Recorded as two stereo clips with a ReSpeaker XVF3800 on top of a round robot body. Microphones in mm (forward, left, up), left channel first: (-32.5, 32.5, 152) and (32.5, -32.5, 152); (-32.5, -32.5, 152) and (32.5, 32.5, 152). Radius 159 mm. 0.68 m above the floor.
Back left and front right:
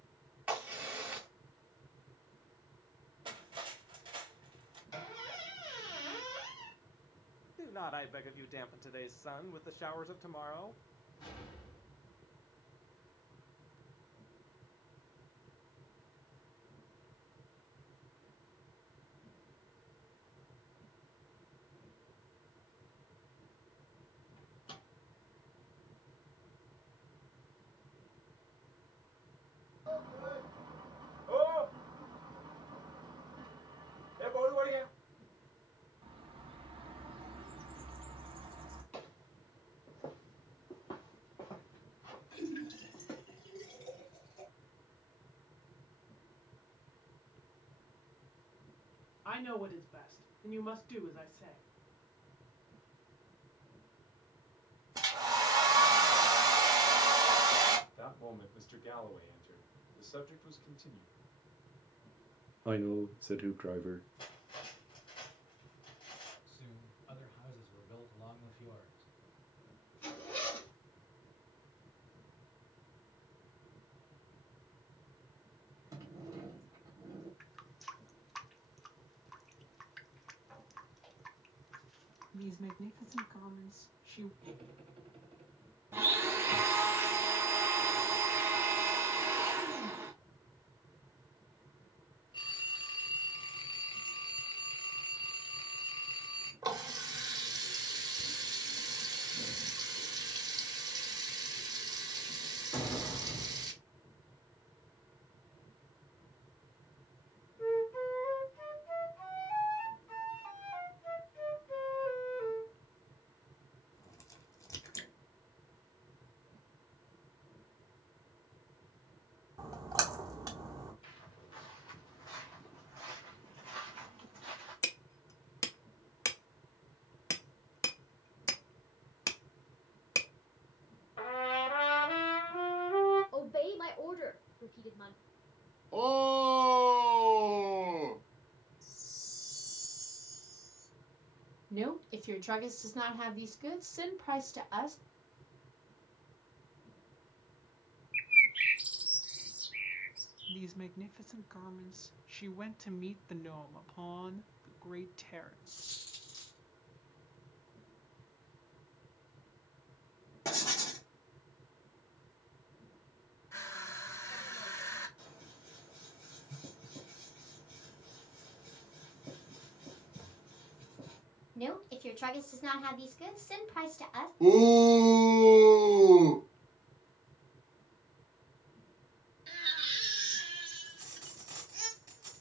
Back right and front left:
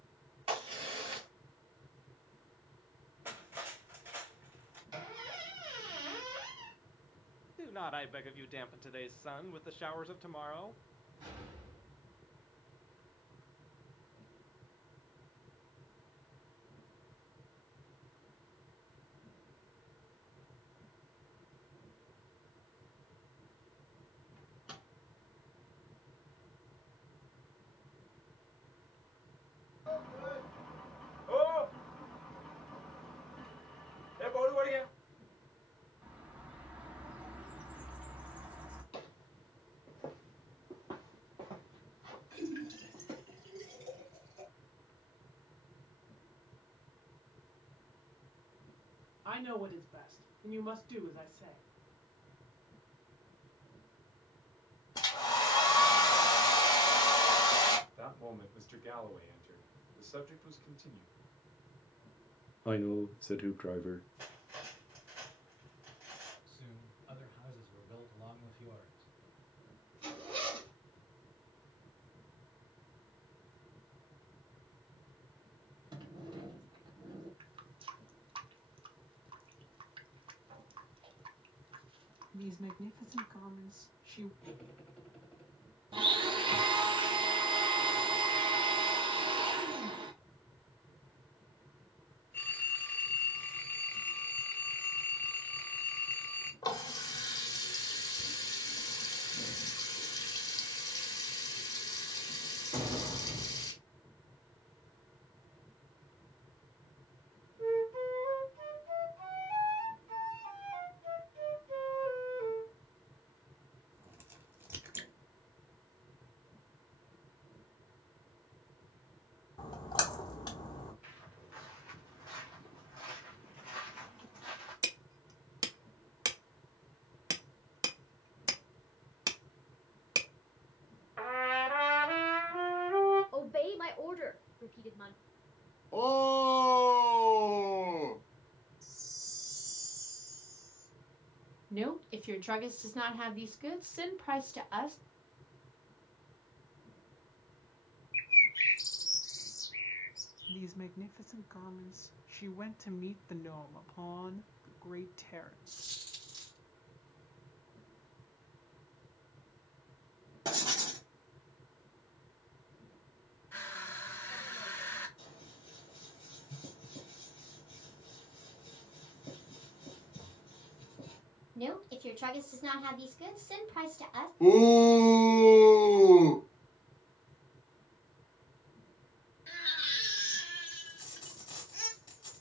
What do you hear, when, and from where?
0.5 s a crack: 30° left, 1.1 m
3.2 s cutlery clinking: 25° right, 1.0 m
4.9 s a squeak: 85° left, 1.6 m
7.6 s a man speaking: 155° left, 0.6 m
11.2 s an explosion: 90° left, 2 m
24.4 s a microwave: 125° left, 1.5 m
29.9 s a shout: 50° right, 1.1 m
36.0 s a bird: 30° right, 0.8 m
38.9 s footsteps: 145° right, 0.8 m; by 43.2 s 70° left, 1.8 m
42.3 s a splash: 90° left, 1.3 m
49.2 s a woman speaking: 60° left, 2 m
55.0 s a hair dryer: 90° right, 0.9 m
57.9 s a man speaking: 100° left, 2.0 m
62.6 s a man speaking: 85° right, 0.7 m
64.2 s cutlery clinking: 110° left, 2.0 m
66.5 s a man speaking: 70° left, 2.5 m
70.0 s a zipper: 65° left, 2.5 m
75.9 s a sliding door: 5° left, 1.3 m
77.4 s a running tap: 45° left, 0.6 m
82.3 s a woman speaking: 85° left, 2.5 m
84.4 s cutlery clinking: 50° right, 1.5 m
85.9 s a blender: 20° left, 0.7 m
92.3 s a phone ringing: 155° left, 0.7 m
96.6 s a running tap: 90° right, 1.2 m
102.7 s an explosion: 65° left, 1.9 m
107.6 s a flute: 60° left, 0.7 m
113.9 s a crack: 100° left, 1.1 m
119.6 s a splash: 95° right, 0.7 m
121.0 s footsteps: 120° left, 1.1 m; by 124.7 s 40° right, 1.2 m
124.8 s hammering: 85° left, 0.7 m
131.2 s a trumpet: 115° left, 1.2 m
133.3 s a woman speaking: 155° left, 0.7 m
135.9 s a shout: 105° right, 0.7 m
138.8 s a chime: 10° right, 1.7 m
141.7 s a woman speaking: 25° right, 1.3 m
148.1 s a bird: 110° right, 0.6 m
150.5 s a woman speaking: 150° right, 0.5 m
155.7 s a dropped coin: 90° left, 2 m
160.4 s writing: 85° left, 1.9 m
163.5 s crushing: 170° left, 0.8 m
165.2 s scissors: 125° right, 0.6 m
170.2 s a toilet flushing: 30° left, 1.5 m
171.6 s a woman speaking: 55° left, 1.9 m
174.4 s a shout: 65° right, 1.2 m
179.5 s a baby crying: 70° right, 0.8 m
180.9 s a dropped coin: 95° right, 1.2 m